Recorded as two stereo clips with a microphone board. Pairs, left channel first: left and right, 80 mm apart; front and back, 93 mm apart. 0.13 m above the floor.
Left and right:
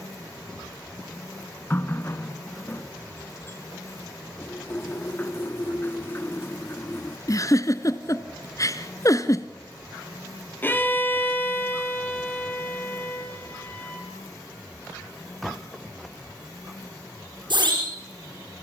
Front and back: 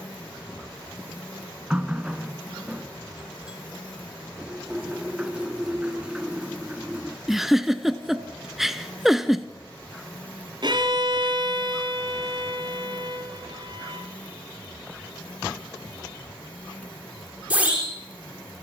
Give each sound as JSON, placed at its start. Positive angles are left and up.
{"t": 1.7, "sound": "a running tap", "azimuth_deg": 110, "distance_m": 0.8}
{"t": 7.3, "sound": "a giggle", "azimuth_deg": 95, "distance_m": 0.9}
{"t": 10.6, "sound": "a violin", "azimuth_deg": 155, "distance_m": 3.0}
{"t": 17.5, "sound": "a siren", "azimuth_deg": -105, "distance_m": 6.5}